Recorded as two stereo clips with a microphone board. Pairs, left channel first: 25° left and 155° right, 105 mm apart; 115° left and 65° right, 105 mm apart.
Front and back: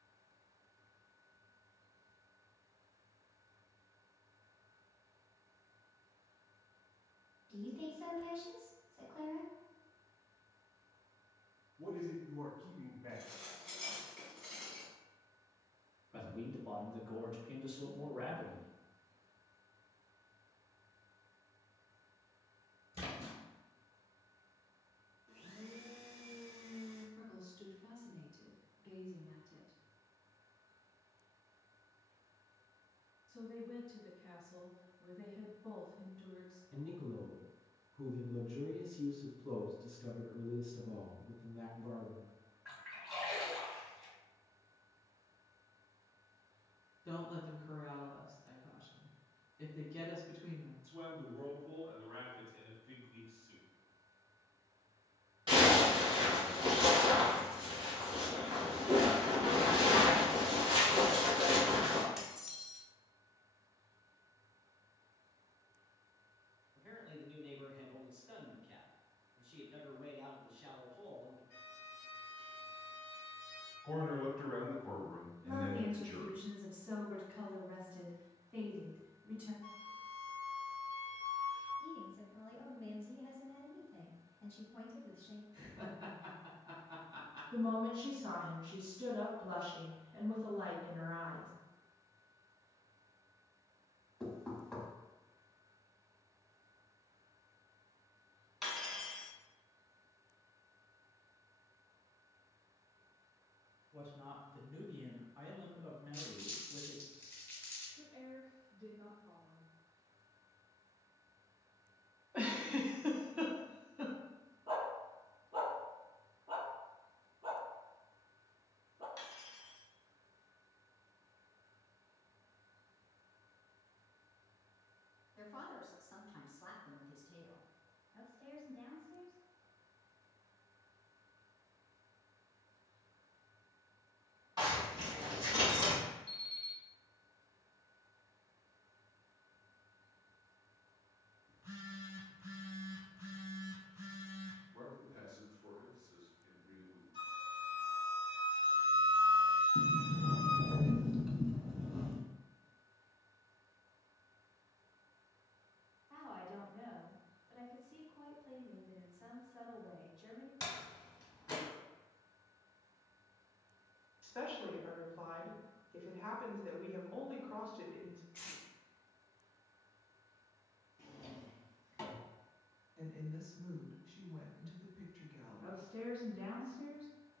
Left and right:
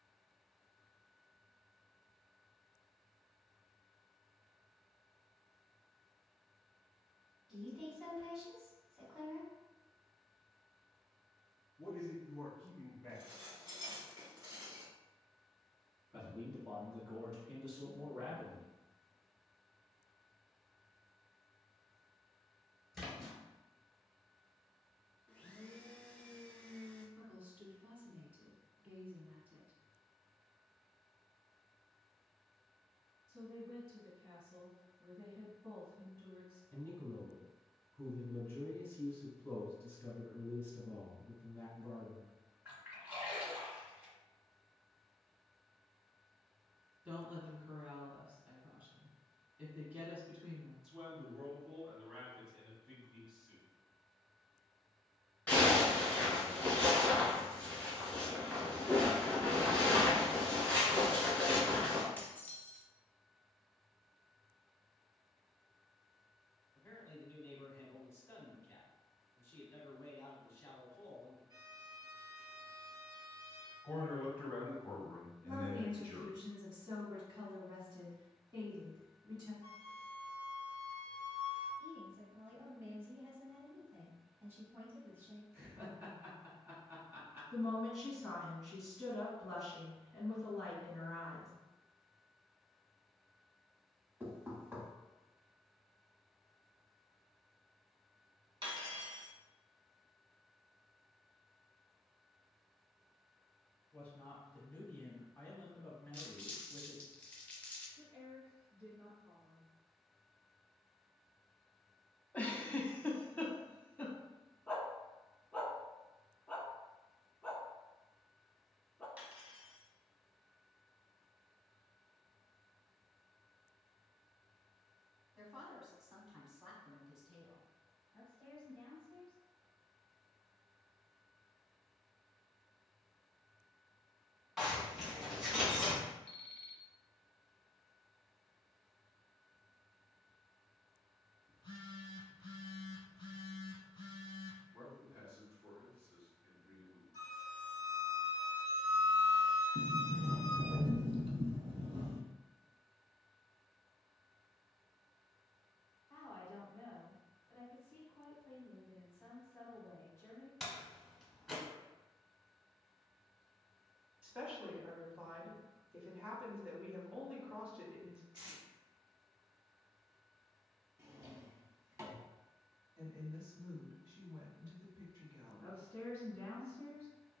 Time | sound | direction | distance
7.5 | a woman speaking | 140° right | 1.6 m
11.8 | a man speaking | straight behind | 1.5 m
13.1 | dishes clattering | 60° right | 1.1 m
16.1 | a man speaking | 80° right | 1.3 m
22.9 | a splash | 155° right | 1.3 m
25.3 | a blender | 170° right | 0.5 m
27.2 | a woman speaking | 5° right | 1.2 m
33.3 | a woman speaking | 60° right | 2.0 m
36.7 | a man speaking | 110° left | 1.6 m
42.6 | a splash | 65° right | 1.6 m
47.0 | a woman speaking | 5° right | 1.3 m
50.8 | a man speaking | 140° right | 1.2 m
55.5 | a zipper | 175° right | 1.2 m
62.2 | dishes clattering | 130° left | 0.7 m
66.8 | a man speaking | 135° left | 1.1 m
71.5 | a violin | 40° right | 1.9 m
73.8 | a man speaking | 85° left | 1.2 m
75.4 | a woman speaking | 85° right | 1.8 m
79.6 | a flute | 50° right | 1.2 m
81.8 | a woman speaking | 25° right | 1.3 m
85.5 | laughter | 130° right | 1.6 m
87.5 | a woman speaking | 160° right | 2.0 m
94.2 | knocking | 55° right | 0.7 m
98.6 | cutlery clinking | 65° right | 1.0 m
103.9 | a man speaking | 165° left | 1.1 m
106.1 | crumpling | 60° left | 1.3 m
108.0 | a woman speaking | 130° right | 1.8 m
112.3 | a giggle | 155° left | 0.5 m
114.7 | a dog barking | 170° right | 0.6 m
119.2 | cutlery clinking | straight ahead | 0.7 m
125.4 | a woman speaking | 15° left | 1.1 m
128.1 | a woman speaking | 70° left | 1.2 m
134.6 | a zipper | 150° right | 1.8 m
136.3 | an alarm clock | 175° right | 0.8 m
141.5 | a phone buzzing | 145° left | 0.8 m
144.7 | a man speaking | 130° right | 1.5 m
147.1 | a flute | 20° right | 1.0 m
149.8 | a sliding door | 75° right | 0.6 m
156.1 | a woman speaking | 125° left | 1.3 m
160.6 | a door slam | 25° left | 0.9 m
164.2 | a woman speaking | 115° right | 1.0 m
168.3 | tape being pulled | 45° right | 0.9 m
171.0 | a drawer | 20° right | 0.5 m
173.0 | a woman speaking | 65° right | 1.4 m
175.6 | a woman speaking | 160° left | 1.5 m